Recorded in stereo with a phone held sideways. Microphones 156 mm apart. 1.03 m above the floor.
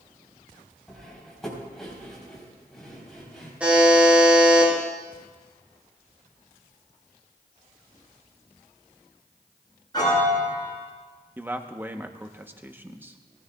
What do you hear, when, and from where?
0.9 s cutlery clinking: 5° left (ahead or behind), 4.5 m
3.6 s a buzzer: 10° right (ahead or behind), 8 m
9.9 s a piano: 30° left (ahead or behind), 8.5 m
11.4 s a man speaking: 15° right (ahead or behind), 1.0 m